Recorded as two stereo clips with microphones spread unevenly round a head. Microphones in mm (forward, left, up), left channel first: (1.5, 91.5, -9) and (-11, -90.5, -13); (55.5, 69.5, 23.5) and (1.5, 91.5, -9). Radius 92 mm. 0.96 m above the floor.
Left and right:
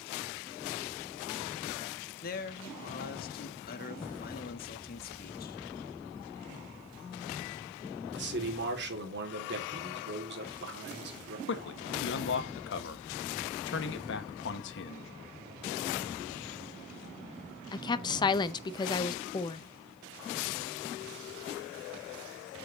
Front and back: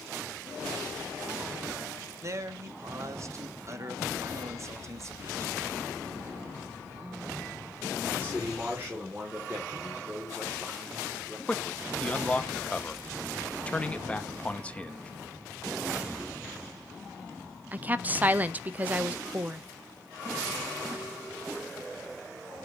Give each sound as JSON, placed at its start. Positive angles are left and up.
{"t": 2.2, "sound": "a man speaking", "azimuth_deg": 130, "distance_m": 1.3}
{"t": 8.1, "sound": "a man speaking", "azimuth_deg": -130, "distance_m": 2.0}
{"t": 11.5, "sound": "a man speaking", "azimuth_deg": 60, "distance_m": 1.4}
{"t": 17.7, "sound": "a woman speaking", "azimuth_deg": 150, "distance_m": 0.6}